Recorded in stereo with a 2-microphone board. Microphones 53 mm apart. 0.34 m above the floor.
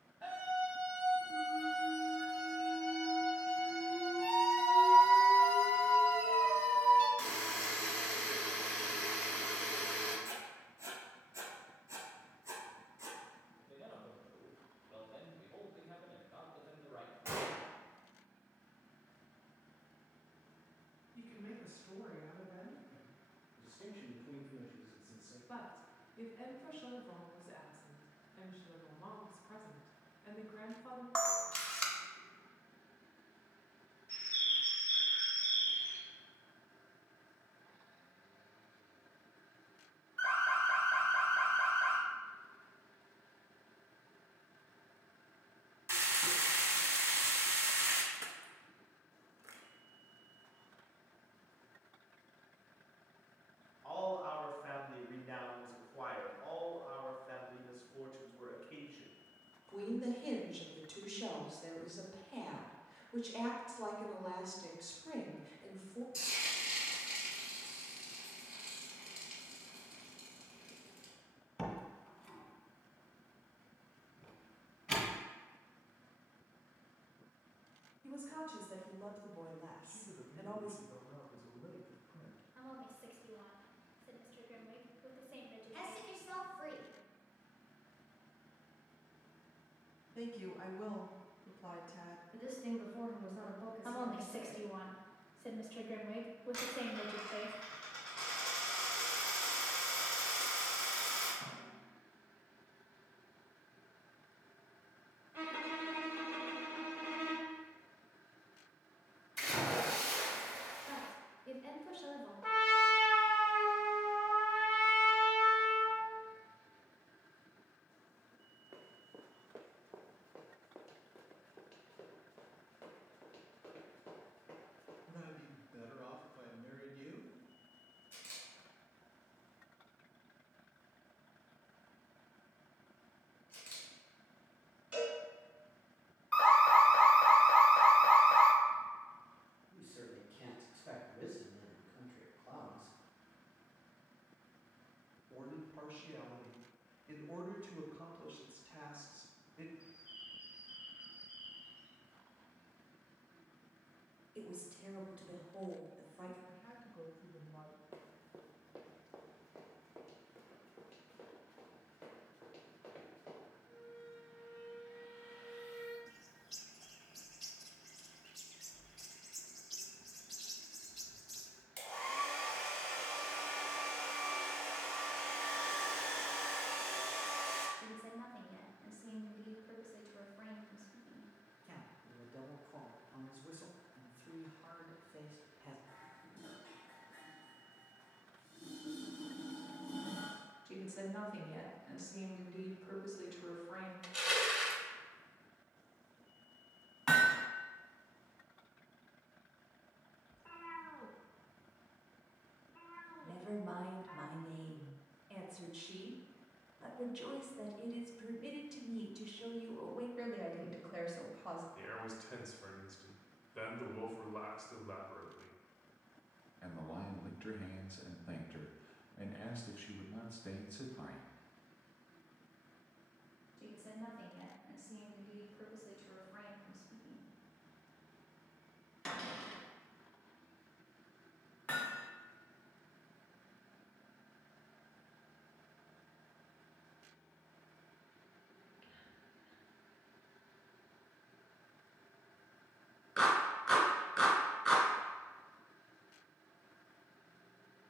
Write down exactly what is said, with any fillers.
You can make a story out of them. The distinction between commissions is insane. But if M. Fauchelevent was absent, M. Gillenormand was present, and the grandfather... All our family renown was acquired. All our family misfortunes were occasioned. Between the hinge of the two shelves there is a pad, which acts like an elastic spring and for He was conscious that he loved the boy less, and always... I'm only sixty-one, said Mister Grimwig, with the same rigidity. Set yourself free. Thank you, I will, replied Tad. But this thing before him was not a book. I'm only sixty-one, said Mister Grimwig, with the same rigid face. If M. Fauchelevent... Would I be better off if I married you? You certainly can't expect wisdom in a country of clowns. Ordered partiality. In order to accomplish its tasks, it... It was terrible to behold the fright. I had to go through the mud. She said nothing yet, and seemed indeed purposely to refrain from speaking. Count with a double call on his whistle. Three hard-faced peasants. She had said nothing yet, and seemed indeed purposely to refrain. Never mind my name, answered she, but rejoice that it is permitted to me to show you a way. Really, I didn't declare so positive. The air was tense for an instant. Then the wolf relaxed elaborately. And the lion licked her hands and thanked her, and asked if she would not stay and sit by him. She had said nothing yet, and seemed indeed purposely to refrain from speaking.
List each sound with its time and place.
0.2 s a scream: 30° right (ahead or behind), 1.1 m; by 7.1 s 30° left (ahead or behind), 4 m
7.2 s a buzzer: 20° left (ahead or behind), 1.8 m
10.2 s writing: 80° right, 1.1 m
13.6 s a man speaking: 20° right (ahead or behind), 1.9 m
17.2 s a gunshot: 55° right (ahead or behind), 1.4 m
21.1 s a woman speaking: 50° right (ahead or behind), 1.9 m
23.6 s a man speaking: 10° right (ahead or behind), 1.6 m
25.5 s a woman speaking: 25° left (ahead or behind), 1.1 m
31.1 s a camera shutter: 15° left (ahead or behind), 0.8 m
34.1 s a bird: 30° left (ahead or behind), 1.8 m
40.2 s an alarm: 40° left (ahead or behind), 0.8 m
45.9 s frying: 60° right (ahead or behind), 1.4 m
48.1 s crushing: 75° right (ahead or behind), 0.7 m
53.8 s a man speaking: 15° left (ahead or behind), 1.7 m
59.7 s a woman speaking: 5° right (ahead or behind), 1.0 m
66.1 s frying: 10° right (ahead or behind), 1.5 m
71.6 s a door slam: 10° left (ahead or behind), 1.1 m
78.0 s a woman speaking: 35° right (ahead or behind), 1.3 m
79.8 s a man speaking: 40° left (ahead or behind), 1.2 m
82.5 s a woman speaking: 30° right (ahead or behind), 1.0 m
85.7 s a woman speaking: 5° left (ahead or behind), 1.5 m
90.2 s a woman speaking: 30° left (ahead or behind), 1.6 m
92.3 s a woman speaking: 25° right (ahead or behind), 1.3 m
93.8 s a woman speaking: 15° left (ahead or behind), 1.5 m
96.5 s a dropped coin: 15° left (ahead or behind), 1.9 m
101.4 s a snare drum: 20° left (ahead or behind), 1.1 m
105.3 s a violin: 40° right (ahead or behind), 1.0 m
109.4 s a splash: 5° left (ahead or behind), 1.4 m
110.9 s a woman speaking: 5° right (ahead or behind), 1.0 m
112.4 s a trumpet: 5° left (ahead or behind), 1.0 m
118.7 s running footsteps: 75° right (ahead or behind), 1.1 m; by 125.0 s 35° left (ahead or behind), 3.5 m
125.1 s a man speaking: 25° right (ahead or behind), 0.9 m
128.1 s a camera shutter: 30° left (ahead or behind), 1.9 m
134.9 s a cowbell: 20° right (ahead or behind), 1.9 m
136.3 s an alarm: 20° left (ahead or behind), 0.5 m
139.7 s a man speaking: 15° right (ahead or behind), 1.9 m
145.3 s a man speaking: 30° right (ahead or behind), 1.0 m
149.8 s a bird: 20° right (ahead or behind), 1.9 m
154.3 s a woman speaking: 25° right (ahead or behind), 1.1 m
156.5 s a woman speaking: 40° left (ahead or behind), 1.1 m
157.9 s running footsteps: 50° right (ahead or behind), 0.6 m; by 163.5 s 15° left (ahead or behind), 3 m
163.7 s a squeak: 15° right (ahead or behind), 2.0 m
166.1 s a bird: centre (ahead or behind), 0.6 m
171.8 s a hair dryer: 25° left (ahead or behind), 1.2 m
177.8 s a woman speaking: 15° left (ahead or behind), 1.2 m
181.6 s a man speaking: 35° right (ahead or behind), 1.1 m
185.9 s dishes clattering: 30° left (ahead or behind), 1.7 m
190.7 s a woman speaking: 10° left (ahead or behind), 1.8 m
194.0 s crushing: 10° right (ahead or behind), 0.6 m
197.1 s hammering: 5° left (ahead or behind), 1.1 m
200.3 s a cat meowing: 35° left (ahead or behind), 0.7 m
203.2 s a woman speaking: 10° right (ahead or behind), 1.0 m
210.2 s a woman speaking: 15° right (ahead or behind), 1.1 m
211.8 s a man speaking: 10° left (ahead or behind), 0.9 m
216.6 s a man speaking: 25° left (ahead or behind), 1.3 m
223.6 s a woman speaking: 10° left (ahead or behind), 1.3 m
229.1 s a cupboard door: 10° left (ahead or behind), 1.2 m
231.7 s hammering: 30° left (ahead or behind), 0.7 m
238.5 s whispering: 15° left (ahead or behind), 1.0 m
243.2 s a clap: 5° left (ahead or behind), 1.4 m